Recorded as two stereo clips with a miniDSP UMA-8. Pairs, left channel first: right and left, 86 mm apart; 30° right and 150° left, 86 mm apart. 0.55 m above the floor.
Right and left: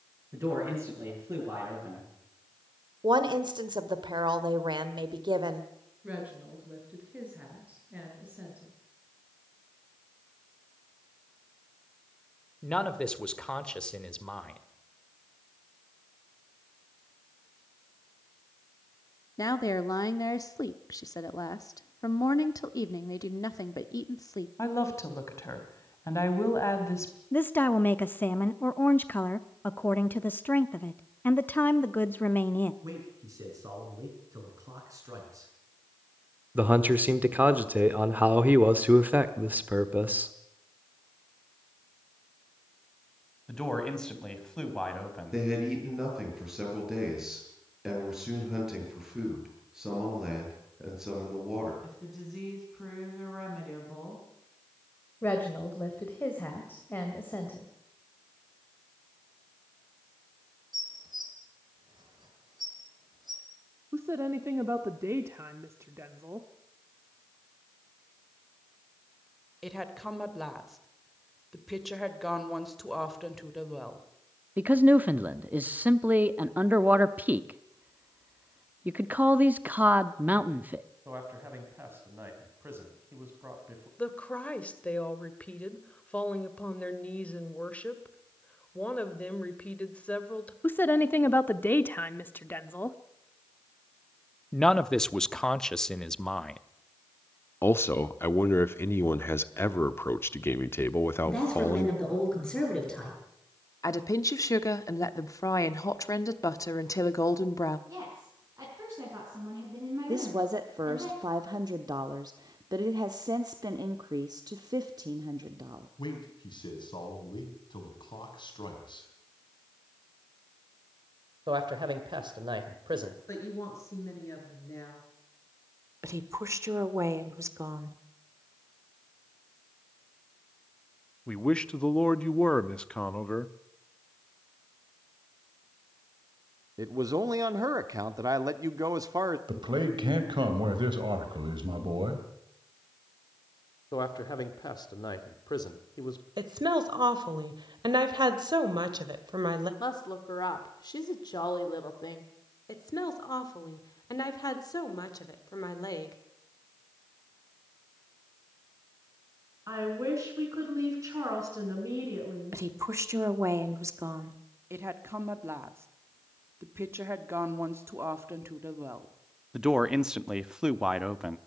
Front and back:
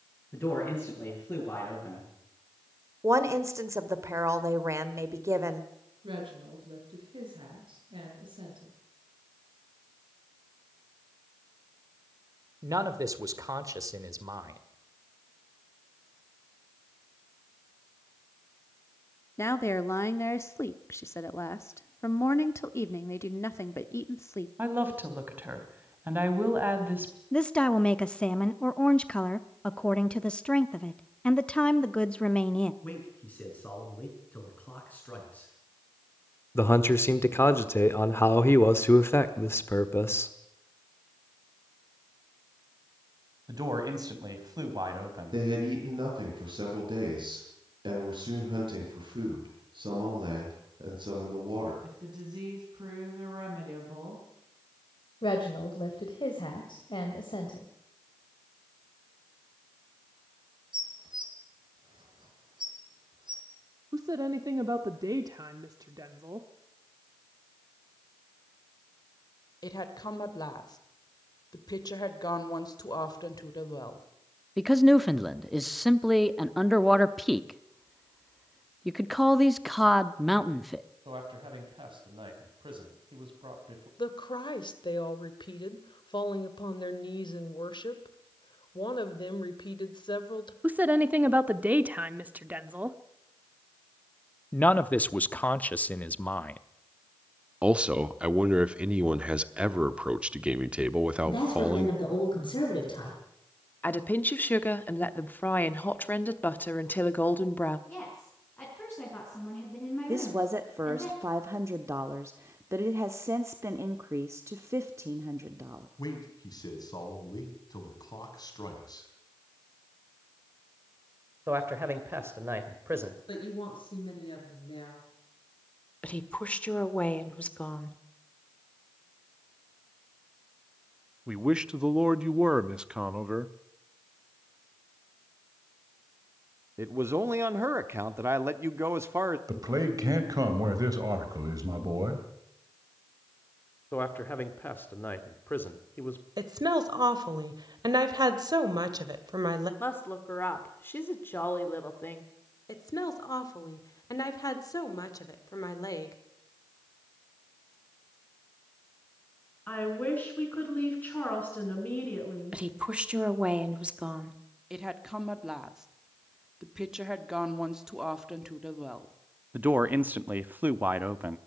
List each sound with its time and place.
0.3 s a man speaking: 30° left, 8.5 m
3.0 s a woman speaking: 100° left, 1.8 m
6.0 s a woman speaking: 165° left, 7.5 m
12.6 s a man speaking: 170° right, 1.5 m
19.4 s a woman speaking: 70° right, 0.8 m
24.6 s a woman speaking: 145° right, 3 m
27.3 s a woman speaking: 85° right, 0.6 m
32.8 s a man speaking: 40° left, 7 m
36.5 s a man speaking: 25° left, 1.2 m
43.5 s a man speaking: 170° right, 3.5 m
45.3 s a man speaking: 175° left, 8.5 m
51.8 s a woman speaking: straight behind, 5 m
55.2 s a woman speaking: 25° right, 2.5 m
60.7 s dishes clattering: 125° left, 4.5 m
63.9 s a woman speaking: 135° left, 1.0 m
69.6 s a woman speaking: straight ahead, 2 m
74.6 s a man speaking: 60° left, 0.7 m
81.0 s a man speaking: 150° left, 4.5 m
84.0 s a woman speaking: 15° right, 1.9 m
90.6 s a woman speaking: 150° right, 1.0 m
94.5 s a man speaking: 20° right, 0.6 m
97.6 s a man speaking: 140° right, 0.8 m
101.2 s a woman speaking: 10° right, 7.5 m
103.8 s a woman speaking: 85° right, 1.0 m
107.9 s a woman speaking: 35° left, 5.5 m
110.1 s a woman speaking: 100° left, 1.0 m
116.0 s a man speaking: 70° right, 5 m
121.5 s a man speaking: 90° left, 2.5 m
123.3 s a woman speaking: 35° right, 7 m
126.0 s a woman speaking: 40° left, 1.4 m
131.3 s a man speaking: 150° right, 0.6 m
136.8 s a man speaking: 105° left, 0.8 m
139.5 s a man speaking: 105° left, 3 m
143.9 s a man speaking: 90° right, 1.6 m
146.4 s a woman speaking: 115° left, 1.9 m
149.8 s a woman speaking: 90° right, 1.8 m
152.7 s a woman speaking: 60° right, 2 m
159.7 s a woman speaking: 40° left, 7.5 m
162.5 s a woman speaking: 80° left, 1.4 m
164.7 s a woman speaking: 70° left, 1.3 m
169.5 s a man speaking: 155° left, 0.7 m